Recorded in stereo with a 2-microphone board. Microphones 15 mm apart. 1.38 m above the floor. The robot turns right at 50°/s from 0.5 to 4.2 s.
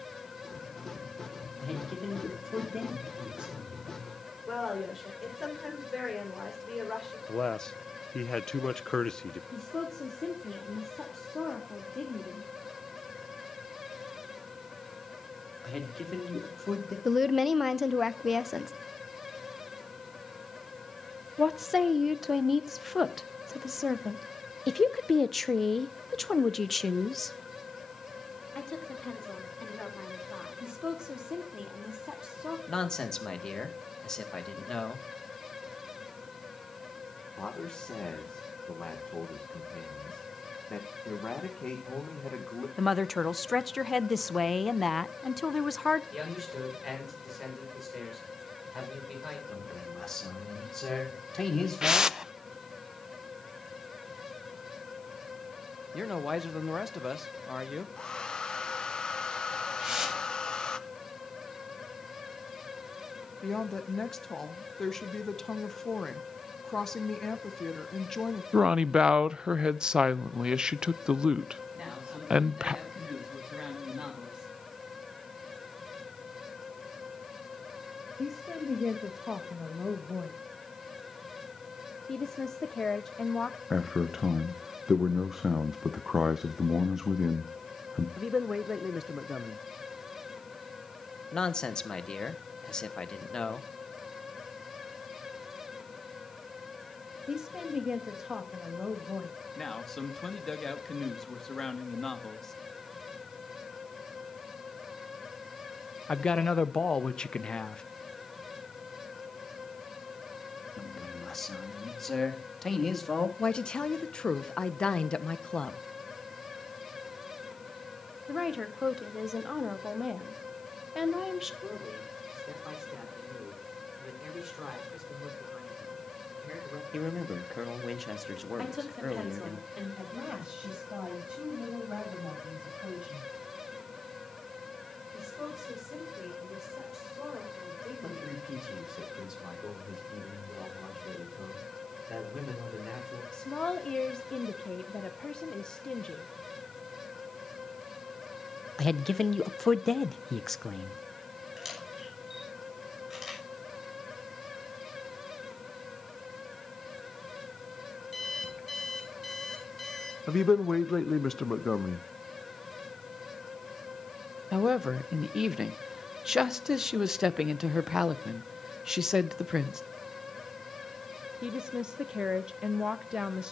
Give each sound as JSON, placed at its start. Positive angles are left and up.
{"t": 1.6, "sound": "a man speaking", "azimuth_deg": 160, "distance_m": 3.0}
{"t": 4.5, "sound": "a woman speaking", "side_deg": -15, "distance_m": 5.0}
{"t": 7.3, "sound": "a man speaking", "side_deg": 45, "distance_m": 0.5}
{"t": 9.5, "sound": "a woman speaking", "side_deg": 15, "distance_m": 3.0}
{"t": 15.6, "sound": "a man speaking", "side_deg": 10, "distance_m": 2.5}
{"t": 17.1, "sound": "a woman speaking", "side_deg": -10, "distance_m": 0.8}
{"t": 21.4, "sound": "a woman speaking", "side_deg": -15, "distance_m": 0.9}
{"t": 24.7, "sound": "a woman speaking", "side_deg": 10, "distance_m": 0.5}
{"t": 28.6, "sound": "a woman speaking", "side_deg": 60, "distance_m": 3.5}
{"t": 30.6, "sound": "a woman speaking", "side_deg": -60, "distance_m": 3.0}
{"t": 32.7, "sound": "a man speaking", "side_deg": 40, "distance_m": 1.8}
{"t": 37.4, "sound": "a man speaking", "side_deg": 70, "distance_m": 1.8}
{"t": 42.8, "sound": "a woman speaking", "side_deg": 0, "distance_m": 0.6}
{"t": 46.1, "sound": "a man speaking", "side_deg": -15, "distance_m": 6.5}
{"t": 49.5, "sound": "a man speaking", "side_deg": 25, "distance_m": 5.0}
{"t": 51.8, "sound": "a whoosh", "side_deg": -45, "distance_m": 0.6}
{"t": 55.9, "sound": "a man speaking", "side_deg": -20, "distance_m": 1.0}
{"t": 58.0, "sound": "a hair dryer", "side_deg": 60, "distance_m": 0.9}
{"t": 59.8, "sound": "a whoosh", "side_deg": -40, "distance_m": 4.5}
{"t": 63.4, "sound": "a woman speaking", "side_deg": 25, "distance_m": 1.2}
{"t": 68.5, "sound": "a woman speaking", "side_deg": -70, "distance_m": 0.5}
{"t": 71.8, "sound": "a man speaking", "side_deg": -65, "distance_m": 9.0}
{"t": 78.2, "sound": "a woman speaking", "side_deg": -10, "distance_m": 1.6}
{"t": 82.1, "sound": "a woman speaking", "side_deg": 35, "distance_m": 0.7}
{"t": 83.7, "sound": "a man speaking", "side_deg": -30, "distance_m": 0.8}
{"t": 88.2, "sound": "a man speaking", "side_deg": -20, "distance_m": 0.6}
{"t": 91.3, "sound": "a man speaking", "side_deg": 55, "distance_m": 1.2}
{"t": 97.3, "sound": "a woman speaking", "side_deg": -40, "distance_m": 1.9}
{"t": 99.5, "sound": "a man speaking", "side_deg": 25, "distance_m": 1.7}
{"t": 106.1, "sound": "a man speaking", "side_deg": 70, "distance_m": 0.8}
{"t": 110.8, "sound": "a man speaking", "side_deg": 15, "distance_m": 2.0}
{"t": 113.4, "sound": "a woman speaking", "side_deg": 75, "distance_m": 1.0}
{"t": 118.3, "sound": "a woman speaking", "side_deg": -25, "distance_m": 1.3}
{"t": 121.6, "sound": "a man speaking", "side_deg": -30, "distance_m": 4.5}
{"t": 126.9, "sound": "a man speaking", "side_deg": -5, "distance_m": 1.2}
{"t": 128.6, "sound": "a woman speaking", "side_deg": -25, "distance_m": 4.0}
{"t": 130.0, "sound": "a woman speaking", "side_deg": -75, "distance_m": 8.5}
{"t": 135.1, "sound": "a woman speaking", "side_deg": -25, "distance_m": 5.0}
{"t": 138.0, "sound": "a man speaking", "side_deg": -40, "distance_m": 4.5}
{"t": 143.3, "sound": "a woman speaking", "side_deg": 60, "distance_m": 0.7}
{"t": 148.8, "sound": "a man speaking", "side_deg": 20, "distance_m": 0.6}
{"t": 151.6, "sound": "a camera shutter", "side_deg": -25, "distance_m": 6.5}
{"t": 158.1, "sound": "an alarm clock", "side_deg": 5, "distance_m": 3.5}
{"t": 160.3, "sound": "a man speaking", "side_deg": 15, "distance_m": 0.6}
{"t": 164.5, "sound": "a woman speaking", "side_deg": -30, "distance_m": 0.7}
{"t": 171.4, "sound": "a woman speaking", "side_deg": -60, "distance_m": 0.5}